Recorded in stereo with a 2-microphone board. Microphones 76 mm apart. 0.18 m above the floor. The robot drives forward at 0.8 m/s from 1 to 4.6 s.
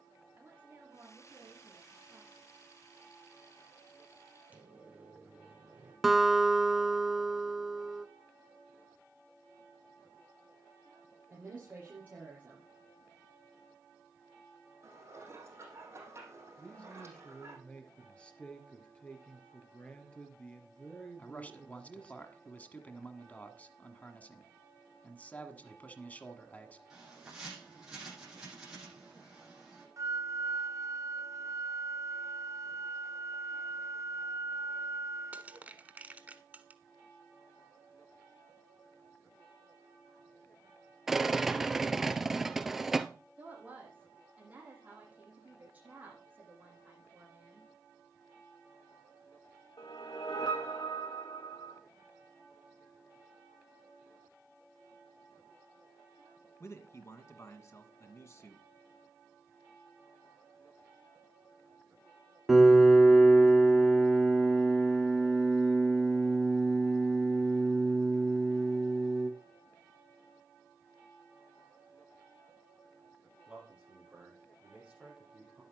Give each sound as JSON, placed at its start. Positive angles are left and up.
{"t": 0.4, "sound": "a woman speaking", "side_deg": -25, "distance_m": 3.5}
{"t": 4.5, "sound": "a microwave", "side_deg": -20, "distance_m": 3.5}
{"t": 6.0, "sound": "a guitar", "side_deg": 0, "distance_m": 0.6}
{"t": 11.3, "sound": "a woman speaking", "side_deg": -20, "distance_m": 5.5}
{"t": 14.8, "sound": "dishes clattering", "side_deg": -35, "distance_m": 5.0}
{"t": 16.6, "sound": "a man speaking", "side_deg": 15, "distance_m": 3.0}
{"t": 21.2, "sound": "a man speaking", "side_deg": 20, "distance_m": 1.4}
{"t": 26.9, "sound": "a bird", "side_deg": -5, "distance_m": 8.5}
{"t": 30.0, "sound": "a flute", "side_deg": -45, "distance_m": 0.6}
{"t": 35.3, "sound": "crushing", "side_deg": -20, "distance_m": 1.3}
{"t": 41.1, "sound": "a rattle", "side_deg": -5, "distance_m": 1.2}
{"t": 43.4, "sound": "a woman speaking", "side_deg": -20, "distance_m": 7.5}
{"t": 49.8, "sound": "a whoosh", "side_deg": 85, "distance_m": 3.0}
{"t": 56.6, "sound": "a man speaking", "side_deg": 40, "distance_m": 1.6}
{"t": 62.5, "sound": "a piano", "side_deg": 0, "distance_m": 0.9}
{"t": 73.5, "sound": "a man speaking", "side_deg": -10, "distance_m": 7.0}